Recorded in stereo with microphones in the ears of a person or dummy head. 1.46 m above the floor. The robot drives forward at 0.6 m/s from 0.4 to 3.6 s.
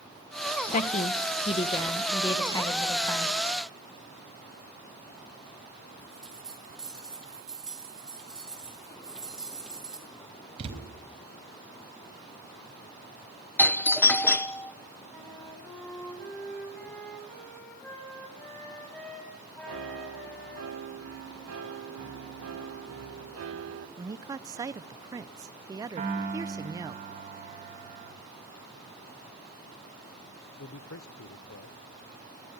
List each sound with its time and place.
0.7 s a woman speaking: 40° left (ahead or behind), 1.0 m; by 3.4 s 15° left (ahead or behind), 2.5 m
6.0 s a bell: 5° left (ahead or behind), 3.5 m
10.6 s a thud: 35° right (ahead or behind), 4 m
13.6 s a doorbell: 10° left (ahead or behind), 0.9 m
15.1 s a flute: 10° left (ahead or behind), 8 m
19.6 s a piano: 85° right, 1.6 m
24.0 s a woman speaking: 20° right (ahead or behind), 0.6 m
26.0 s a piano: 40° right (ahead or behind), 8 m
30.6 s a man speaking: 70° left (ahead or behind), 0.9 m